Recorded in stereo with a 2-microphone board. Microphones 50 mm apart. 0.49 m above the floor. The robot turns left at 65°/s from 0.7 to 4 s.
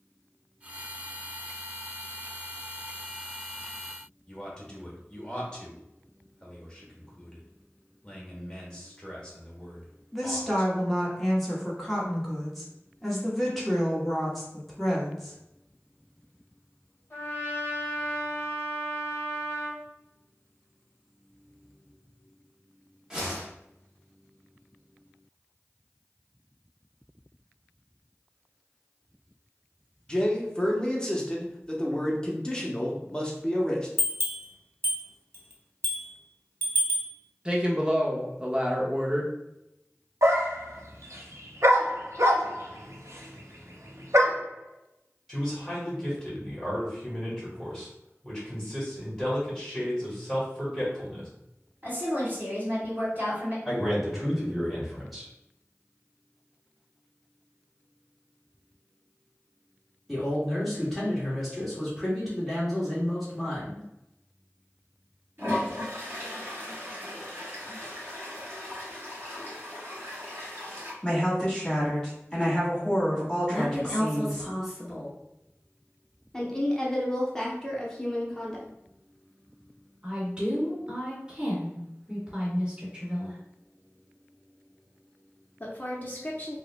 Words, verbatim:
You ought to do it. You ought to, Alyosha concluded, laying immense stress on the word. This dye will not answer for cotton goods, as the vitriol rots the threads. Jay firmly insisted that the word conditional must be erased. Take him below, the latter ordered. She was highly gifted in the art of human intercourse, which consists in delicate shades of self-forgetfulness. A similar series might be worked out from it. I grant the truth of your inference. The old nurse who tended her mistress was privy to the damsel's inmost mind. My health is shattered, and I have a horror of all tragic scenes. What else was possible? An inevitable factor of human conduct. I do, I can, replied Mister Travilla. But for a description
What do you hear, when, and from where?
4.3 s a man speaking: 20° left (ahead or behind), 1.2 m
10.1 s a woman speaking: 5° left (ahead or behind), 1.0 m
17.1 s a trumpet: 45° left (ahead or behind), 1.6 m
23.1 s a whoosh: 15° right (ahead or behind), 1.3 m
30.1 s a man speaking: 15° left (ahead or behind), 0.7 m
34.0 s a bell: 60° right (ahead or behind), 0.6 m
37.5 s a woman speaking: 20° right (ahead or behind), 0.7 m
40.2 s a dog barking: 80° right, 0.7 m
45.3 s a man speaking: 5° right (ahead or behind), 1.4 m
51.8 s a woman speaking: 40° right (ahead or behind), 1.9 m
53.6 s a man speaking: centre (ahead or behind), 2.0 m
60.1 s a man speaking: 5° left (ahead or behind), 1.6 m
65.4 s a toilet flushing: 50° right (ahead or behind), 2.0 m
71.0 s a woman speaking: 15° left (ahead or behind), 1.5 m
73.5 s a woman speaking: centre (ahead or behind), 0.9 m
76.3 s a woman speaking: 10° left (ahead or behind), 0.8 m
80.0 s a woman speaking: 20° right (ahead or behind), 1.6 m
85.6 s a woman speaking: 35° left (ahead or behind), 0.7 m